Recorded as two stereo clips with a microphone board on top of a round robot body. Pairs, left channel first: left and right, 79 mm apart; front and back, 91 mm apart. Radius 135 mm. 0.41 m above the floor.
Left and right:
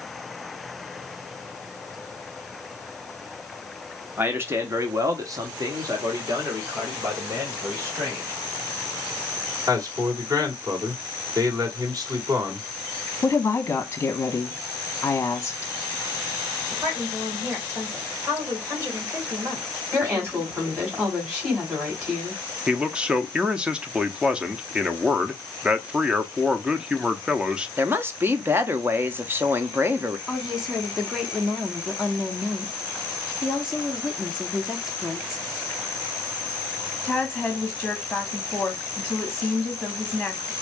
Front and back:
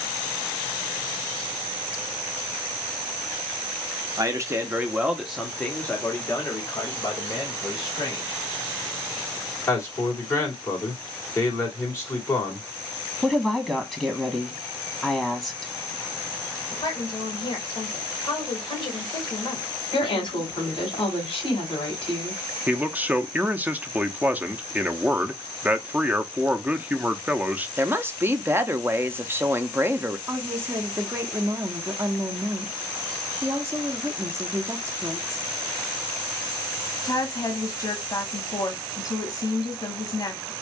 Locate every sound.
4.2 s a man speaking: 150° right, 1.2 m; by 8.4 s 45° right, 2.5 m
9.7 s a man speaking: 55° right, 2.5 m
13.2 s a woman speaking: 95° left, 1.2 m
16.7 s a woman speaking: 30° right, 2.5 m
19.9 s a woman speaking: 25° right, 3 m
22.7 s a man speaking: 145° right, 0.8 m
27.8 s a woman speaking: 130° right, 0.8 m
30.3 s a woman speaking: 165° right, 0.9 m
37.0 s a woman speaking: 5° left, 1.3 m